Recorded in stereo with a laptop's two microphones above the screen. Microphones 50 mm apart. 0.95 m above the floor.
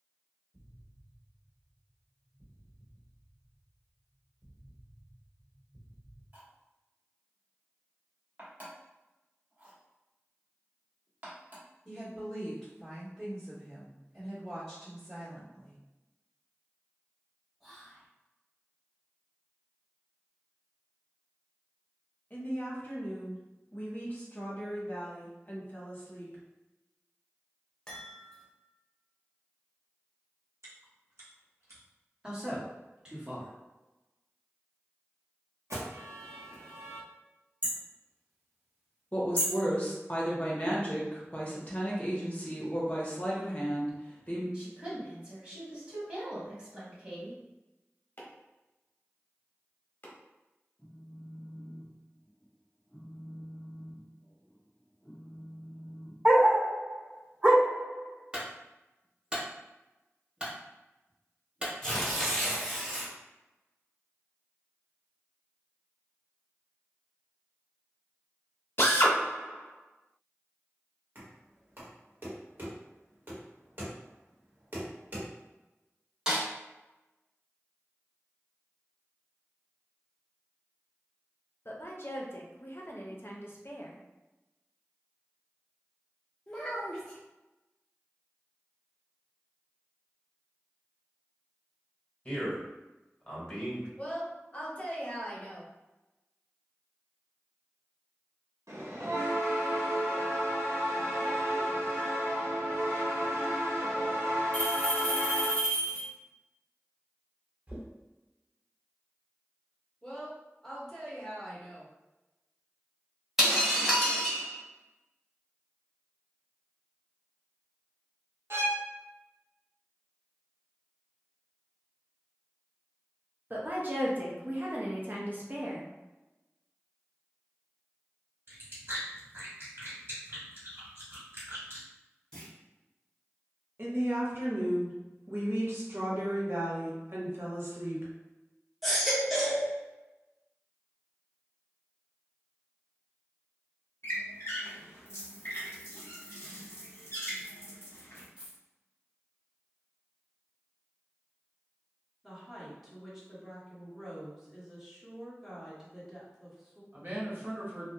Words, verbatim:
He had believed fine things of him and had watched him silently. Why? In the afternoon, we reached Strawberry Valley and fell asleep. How so? Too far. What was worse, either by magic, by satanic agency, or by sleight of hand, they... She couldn't answer. She was too ill, explained Katie. But by Jove, Dick, we haven't any time to spare. Mouse! Here, I'm being... Well, I'll tell you how I know. Well, I'll tell you how I know. But by Jove, Dick, we haven't any time to spare. In the afternoon, we reached Strawberry Valley and fell asleep. The height to which the bracken grows is a sure guide to the depth of soil. A man in front of her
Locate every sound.
0.5 s an explosion: 5° left (ahead or behind), 1.5 m
6.3 s cutlery clinking: 40° right (ahead or behind), 1.0 m
11.8 s a woman speaking: 5° left (ahead or behind), 1.3 m
17.6 s whispering: 5° right (ahead or behind), 0.9 m
22.3 s a woman speaking: 35° left (ahead or behind), 1.0 m
27.9 s a chime: 15° left (ahead or behind), 0.7 m
30.6 s chewing: 65° right (ahead or behind), 0.9 m
32.2 s a man speaking: 15° right (ahead or behind), 1.3 m
35.7 s an alarm: 75° right (ahead or behind), 0.7 m
37.6 s hammering: 40° right (ahead or behind), 1.4 m
39.1 s a woman speaking: 25° left (ahead or behind), 0.8 m
44.5 s a woman speaking: 20° right (ahead or behind), 0.7 m
48.2 s chopping: 45° left (ahead or behind), 0.6 m
50.8 s a phone buzzing: 10° left (ahead or behind), 0.6 m
56.2 s a dog barking: 30° right (ahead or behind), 1.3 m
58.3 s a clunk: 20° right (ahead or behind), 1.1 m
61.8 s tearing paper: 10° left (ahead or behind), 1.4 m
68.8 s a drill: 55° left (ahead or behind), 0.5 m
71.2 s knocking: 45° right (ahead or behind), 1.1 m
76.3 s a snare drum: 15° right (ahead or behind), 1.6 m
81.7 s a woman speaking: 50° left (ahead or behind), 0.6 m
86.5 s a child speaking: 20° left (ahead or behind), 0.5 m
92.2 s a man speaking: 15° left (ahead or behind), 1.4 m
94.0 s a woman speaking: 30° left (ahead or behind), 0.8 m
98.7 s a bell: 80° right, 0.6 m
104.5 s a bell: 20° left (ahead or behind), 1.0 m
107.7 s knocking: 30° right (ahead or behind), 0.6 m
110.0 s a woman speaking: 5° left (ahead or behind), 1.3 m
113.4 s breaking glass: 5° right (ahead or behind), 1.3 m
118.5 s a violin: 55° right (ahead or behind), 0.5 m
123.5 s a woman speaking: 40° right (ahead or behind), 0.7 m
128.5 s chewing: 55° right (ahead or behind), 1.1 m
132.3 s a clunk: 10° left (ahead or behind), 1.5 m
133.8 s a woman speaking: 55° right (ahead or behind), 0.8 m
138.8 s a baby crying: centre (ahead or behind), 0.5 m
144.0 s a squeak: 55° left (ahead or behind), 0.7 m
148.4 s a dropped coin: 25° right (ahead or behind), 1.0 m
152.2 s a woman speaking: 5° right (ahead or behind), 1.3 m
156.9 s a woman speaking: 45° right (ahead or behind), 0.7 m